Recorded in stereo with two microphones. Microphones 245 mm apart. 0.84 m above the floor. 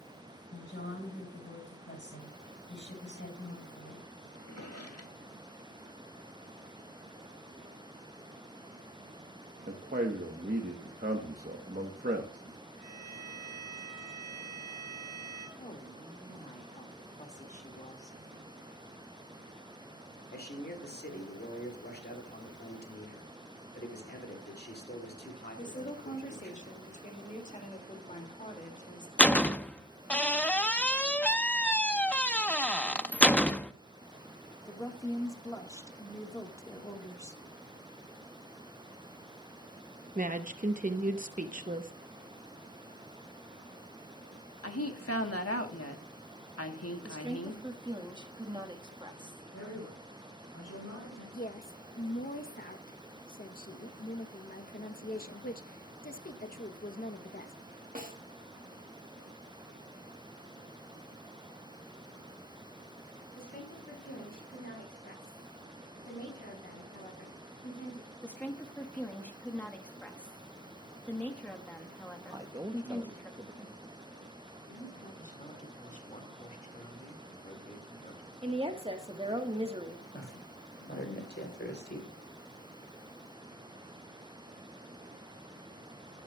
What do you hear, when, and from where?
0.5 s a woman speaking: 50° left (ahead or behind), 8.5 m
4.3 s a drawer: 80° left, 1.4 m
9.7 s a man speaking: 40° right (ahead or behind), 1.0 m
12.8 s a violin: 75° left (ahead or behind), 4.5 m
15.6 s a woman speaking: 30° left (ahead or behind), 1.7 m
20.3 s a man speaking: 40° left (ahead or behind), 2.5 m
25.6 s a woman speaking: 30° left (ahead or behind), 2.0 m
29.2 s a door slam: 5° left (ahead or behind), 0.6 m
34.7 s a woman speaking: 15° left (ahead or behind), 1.6 m
40.1 s a woman speaking: 35° right (ahead or behind), 0.7 m
44.6 s a woman speaking: 70° left (ahead or behind), 1.3 m
47.0 s a woman speaking: 20° right (ahead or behind), 1.4 m
49.5 s a woman speaking: 70° left (ahead or behind), 4 m
51.3 s a woman speaking: 35° left (ahead or behind), 0.8 m
58.0 s a snare drum: 35° right (ahead or behind), 1.4 m
63.4 s a woman speaking: 40° left (ahead or behind), 7 m
68.2 s a woman speaking: 5° left (ahead or behind), 1.3 m
72.3 s a man speaking: 15° right (ahead or behind), 0.8 m
74.7 s a man speaking: 30° left (ahead or behind), 2 m
78.4 s a woman speaking: 25° right (ahead or behind), 1.3 m
80.1 s a woman speaking: 45° left (ahead or behind), 3.5 m